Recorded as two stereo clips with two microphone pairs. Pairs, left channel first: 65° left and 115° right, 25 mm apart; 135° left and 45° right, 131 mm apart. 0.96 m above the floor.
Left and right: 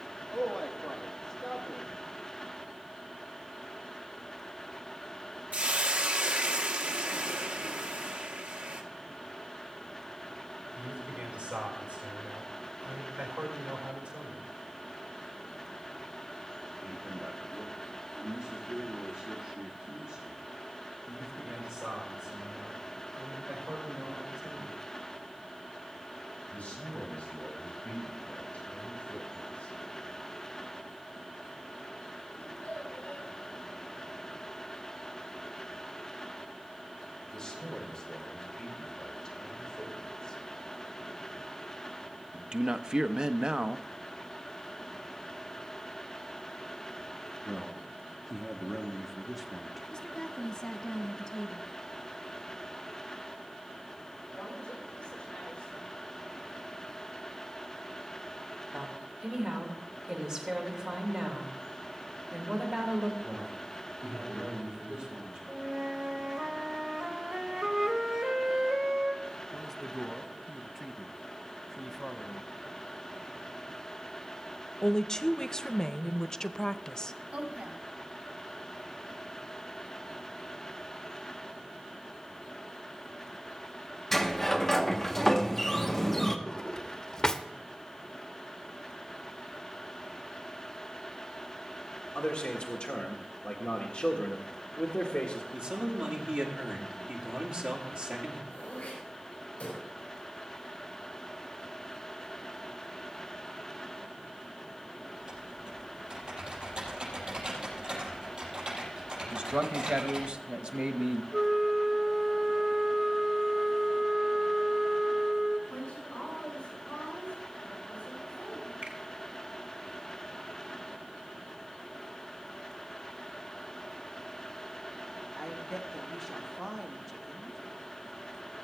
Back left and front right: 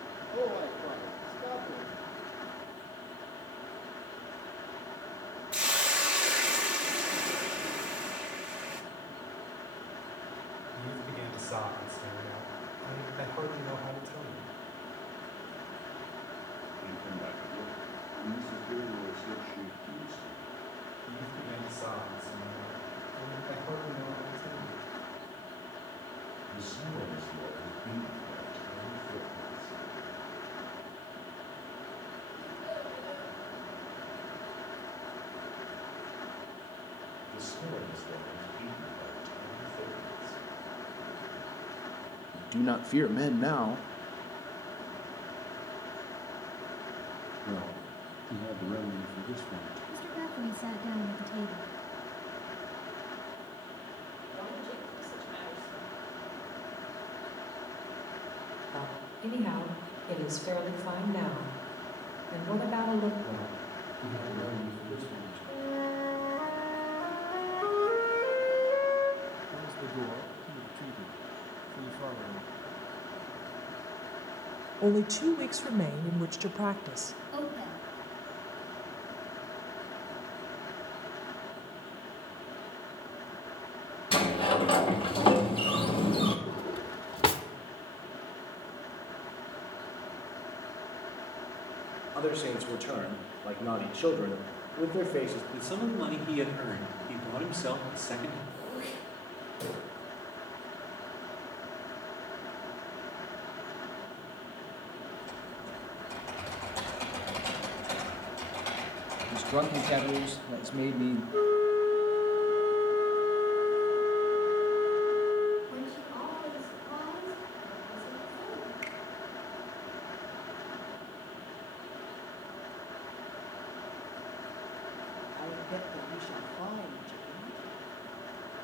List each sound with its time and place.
0.3 s a man speaking: 140° left, 1.9 m
5.5 s a hiss: 130° right, 1.2 m
10.8 s a man speaking: 125° right, 4.5 m
16.8 s a man speaking: 150° right, 1.7 m
21.1 s a man speaking: 160° right, 4 m
26.5 s a man speaking: 90° left, 6 m
32.4 s a child speaking: 75° left, 5 m
37.3 s a man speaking: 125° left, 3 m
42.3 s a man speaking: 165° right, 0.6 m
47.5 s a man speaking: 160° left, 0.9 m
49.9 s a woman speaking: 25° left, 0.9 m
54.3 s a woman speaking: 100° left, 4 m
58.7 s a woman speaking: 165° right, 3 m
63.2 s a man speaking: 150° right, 4.5 m
65.5 s a flute: 170° right, 1.2 m
69.5 s a man speaking: 15° right, 0.7 m
74.8 s a woman speaking: 10° left, 0.5 m
77.3 s a woman speaking: 105° right, 3 m
84.1 s a sliding door: 140° left, 0.9 m
86.5 s a drawer: 115° left, 0.8 m
92.2 s a man speaking: 95° left, 1.4 m
95.5 s a man speaking: 150° right, 2.5 m
98.5 s throat clearing: 95° left, 6.5 m
105.1 s typing on a keyboard: 160° right, 5.5 m
109.3 s a man speaking: 90° right, 1.2 m
111.3 s a flute: 175° left, 1.3 m
115.7 s a woman speaking: 95° left, 8 m
118.8 s a finger snap: 110° right, 1.6 m
125.3 s a woman speaking: 155° left, 1.5 m